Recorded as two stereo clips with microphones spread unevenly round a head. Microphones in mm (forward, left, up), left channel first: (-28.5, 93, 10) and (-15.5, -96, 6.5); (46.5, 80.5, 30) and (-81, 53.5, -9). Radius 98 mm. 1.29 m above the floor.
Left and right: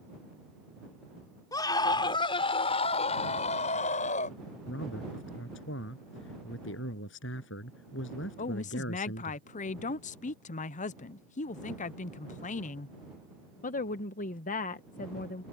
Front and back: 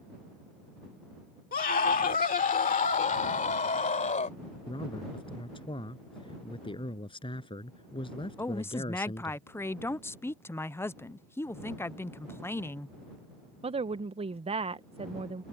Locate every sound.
1.5 s a scream: 20° left; by 4.4 s 40° left
4.7 s a man speaking: 60° left
8.4 s a woman speaking: 95° left
13.6 s a woman speaking: 145° left